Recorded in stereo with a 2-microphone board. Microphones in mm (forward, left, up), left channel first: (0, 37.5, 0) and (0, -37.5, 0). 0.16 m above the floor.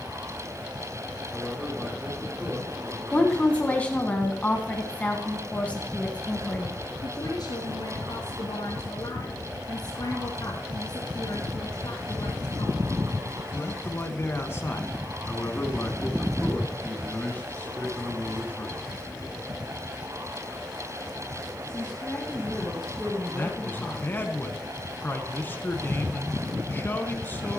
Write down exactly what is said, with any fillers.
One consolation alone offered itself in the course of Hewitt's inquiry. The three children were tossed the bar onto the ladder and scrambled up and secured to the top of the top. Left the white bear outside. However, like this before, he managed to stick on the way first. That was a bad way, cried Mister Damon, shouting so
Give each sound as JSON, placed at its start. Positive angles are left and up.
{"t": 1.3, "sound": "a man speaking", "side_deg": 0, "distance_m": 5.0}
{"t": 3.1, "sound": "a woman speaking", "side_deg": 20, "distance_m": 1.2}
{"t": 7.0, "sound": "a woman speaking", "side_deg": 70, "distance_m": 3.5}
{"t": 13.5, "sound": "a man speaking", "side_deg": 35, "distance_m": 1.5}
{"t": 15.3, "sound": "a man speaking", "side_deg": 30, "distance_m": 2.0}
{"t": 21.7, "sound": "a woman speaking", "side_deg": 20, "distance_m": 2.0}
{"t": 23.3, "sound": "a man speaking", "side_deg": 30, "distance_m": 1.3}